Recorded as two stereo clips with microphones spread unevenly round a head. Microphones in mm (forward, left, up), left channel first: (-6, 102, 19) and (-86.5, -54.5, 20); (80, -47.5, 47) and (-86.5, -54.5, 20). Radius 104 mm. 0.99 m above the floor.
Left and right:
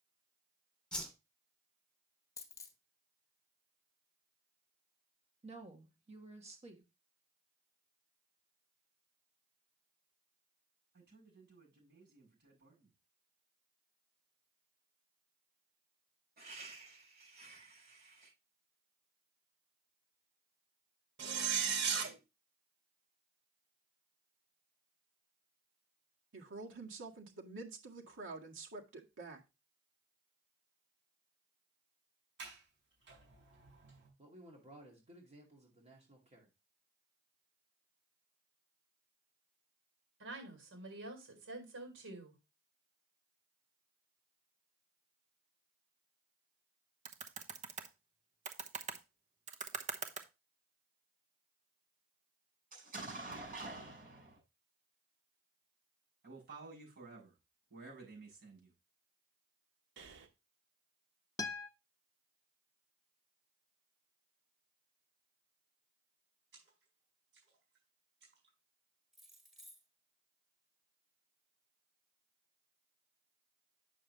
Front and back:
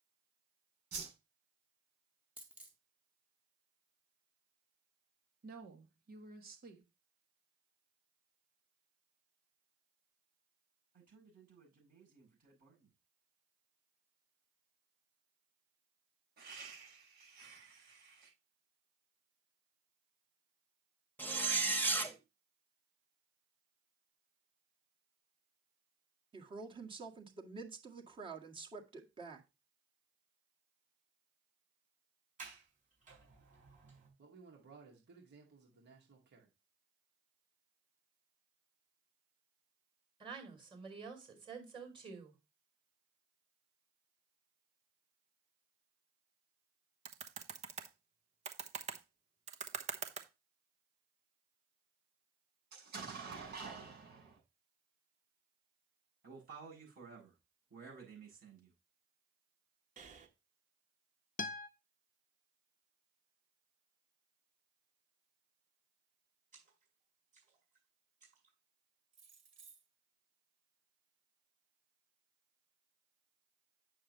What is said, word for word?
No, you were asleep. I turned it into a gymnasium for Ted Barton. He hurled himself into the midst of the crowd and swept it back. What we want abroad is good examples of the national character. And I know somebody else that said so too. I will follow you forever, wherever they may send you.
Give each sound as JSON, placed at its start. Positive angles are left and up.
{"t": 0.9, "sound": "a whoosh", "azimuth_deg": 150, "distance_m": 2.5}
{"t": 2.4, "sound": "a dropped coin", "azimuth_deg": 85, "distance_m": 1.0}
{"t": 5.4, "sound": "a woman speaking", "azimuth_deg": -170, "distance_m": 2.0}
{"t": 10.9, "sound": "a man speaking", "azimuth_deg": -140, "distance_m": 8.5}
{"t": 16.4, "sound": "laughter", "azimuth_deg": -150, "distance_m": 6.0}
{"t": 21.2, "sound": "a zipper", "azimuth_deg": -80, "distance_m": 1.1}
{"t": 26.3, "sound": "a woman speaking", "azimuth_deg": -120, "distance_m": 1.9}
{"t": 32.4, "sound": "a sliding door", "azimuth_deg": -135, "distance_m": 5.5}
{"t": 34.2, "sound": "a man speaking", "azimuth_deg": -170, "distance_m": 2.5}
{"t": 40.2, "sound": "a woman speaking", "azimuth_deg": -115, "distance_m": 4.0}
{"t": 47.0, "sound": "typing on a keyboard", "azimuth_deg": -155, "distance_m": 1.1}
{"t": 52.7, "sound": "an explosion", "azimuth_deg": -155, "distance_m": 8.0}
{"t": 56.2, "sound": "a man speaking", "azimuth_deg": -145, "distance_m": 7.5}
{"t": 60.0, "sound": "breathing", "azimuth_deg": -130, "distance_m": 1.2}
{"t": 61.4, "sound": "a guitar", "azimuth_deg": 5, "distance_m": 0.7}
{"t": 66.5, "sound": "a splash", "azimuth_deg": -130, "distance_m": 5.0}
{"t": 69.1, "sound": "keys jangling", "azimuth_deg": 155, "distance_m": 5.5}